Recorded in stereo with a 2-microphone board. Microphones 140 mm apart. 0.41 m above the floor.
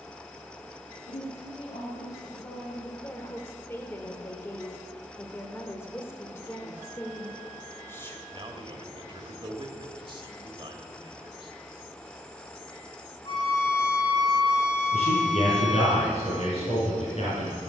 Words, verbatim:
Basically, um, so when the courthouse faded as they gave like their medals whiskey together, saying, Now we are entering the building to see the diamond emeralds. The sheep began to die, so they scolded the captain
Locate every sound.
1.1 s a woman speaking: 60° left (ahead or behind), 3 m; by 2.9 s 5° left (ahead or behind), 2.5 m
3.0 s a woman speaking: 15° left (ahead or behind), 1.2 m
8.3 s a man speaking: 35° right (ahead or behind), 1.4 m
13.2 s a violin: 40° left (ahead or behind), 3 m
14.9 s a man speaking: 50° left (ahead or behind), 5.5 m